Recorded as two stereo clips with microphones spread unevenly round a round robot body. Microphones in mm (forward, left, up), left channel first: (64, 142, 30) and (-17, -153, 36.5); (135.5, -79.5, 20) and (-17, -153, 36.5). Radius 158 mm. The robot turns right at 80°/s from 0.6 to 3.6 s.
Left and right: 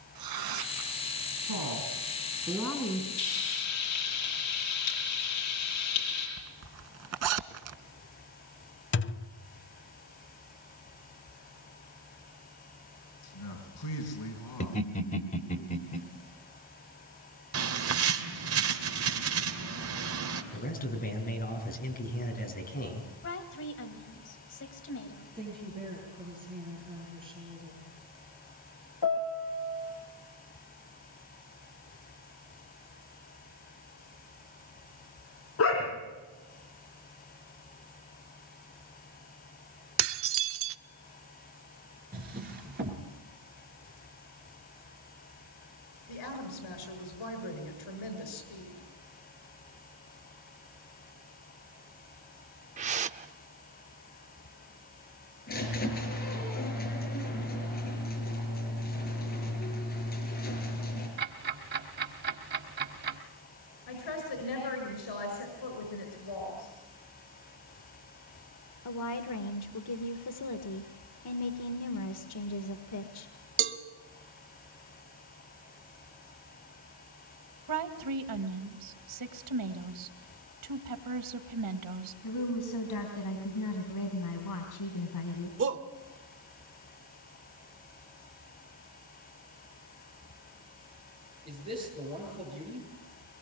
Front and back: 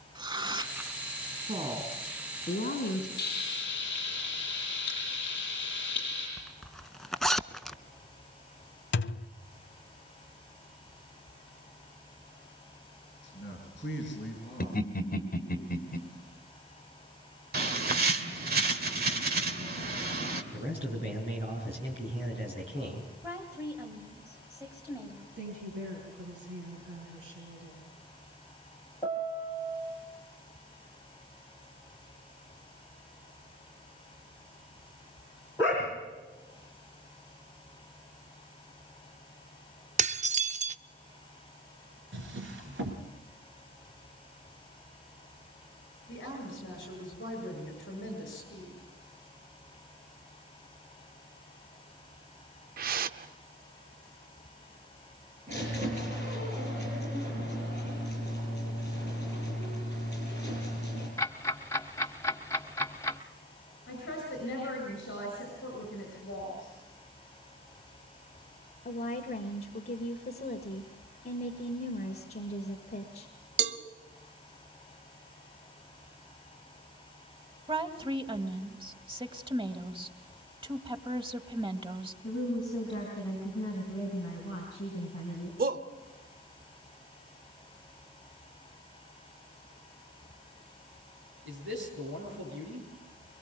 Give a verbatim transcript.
Fall. Warning. Now, please leave on. The rest of the band made off as empty-handed as they came. Fry three onions, six tomatoes. Dainty Bear put his hand on her shoulder. The Atom Smasher was vibrating at tremendous speed. I trust that never again shall I set foot within its walls. A wide range will give you facility in making numerous changes of pitch. Fry three onions, six tomatoes, two peppers or pimentos. The room was so dark that I could not have read my watch even if I had... Whoa! Is this the wonderful beauty?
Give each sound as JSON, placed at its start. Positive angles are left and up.
{"t": 0.1, "sound": "tearing paper", "azimuth_deg": -90, "distance_m": 1.5}
{"t": 1.5, "sound": "a woman speaking", "azimuth_deg": -105, "distance_m": 4.5}
{"t": 3.2, "sound": "frying", "azimuth_deg": 75, "distance_m": 7.0}
{"t": 6.4, "sound": "a zipper", "azimuth_deg": -65, "distance_m": 0.9}
{"t": 8.9, "sound": "a thud", "azimuth_deg": 20, "distance_m": 0.6}
{"t": 13.2, "sound": "a man speaking", "azimuth_deg": 100, "distance_m": 4.0}
{"t": 14.6, "sound": "laughter", "azimuth_deg": 20, "distance_m": 1.6}
{"t": 17.5, "sound": "a bird", "azimuth_deg": -140, "distance_m": 2.5}
{"t": 20.5, "sound": "a man speaking", "azimuth_deg": 140, "distance_m": 5.0}
{"t": 23.2, "sound": "a woman speaking", "azimuth_deg": 125, "distance_m": 2.0}
{"t": 25.4, "sound": "a woman speaking", "azimuth_deg": 180, "distance_m": 7.5}
{"t": 29.0, "sound": "a piano", "azimuth_deg": 110, "distance_m": 4.0}
{"t": 35.6, "sound": "a dog barking", "azimuth_deg": 125, "distance_m": 6.5}
{"t": 40.0, "sound": "dishes clattering", "azimuth_deg": -120, "distance_m": 0.7}
{"t": 42.1, "sound": "a drawer", "azimuth_deg": -170, "distance_m": 3.0}
{"t": 46.1, "sound": "a woman speaking", "azimuth_deg": 80, "distance_m": 8.0}
{"t": 52.8, "sound": "a whoosh", "azimuth_deg": -170, "distance_m": 0.5}
{"t": 55.5, "sound": "a squeak", "azimuth_deg": 140, "distance_m": 5.5}
{"t": 61.2, "sound": "ticking", "azimuth_deg": -50, "distance_m": 1.4}
{"t": 63.9, "sound": "a woman speaking", "azimuth_deg": 75, "distance_m": 5.5}
{"t": 68.8, "sound": "a woman speaking", "azimuth_deg": 65, "distance_m": 1.5}
{"t": 73.6, "sound": "a cowbell", "azimuth_deg": -160, "distance_m": 0.8}
{"t": 77.7, "sound": "a woman speaking", "azimuth_deg": -90, "distance_m": 2.0}
{"t": 82.2, "sound": "a woman speaking", "azimuth_deg": 100, "distance_m": 4.0}
{"t": 85.6, "sound": "a shout", "azimuth_deg": -150, "distance_m": 1.5}
{"t": 91.5, "sound": "a man speaking", "azimuth_deg": 180, "distance_m": 10.0}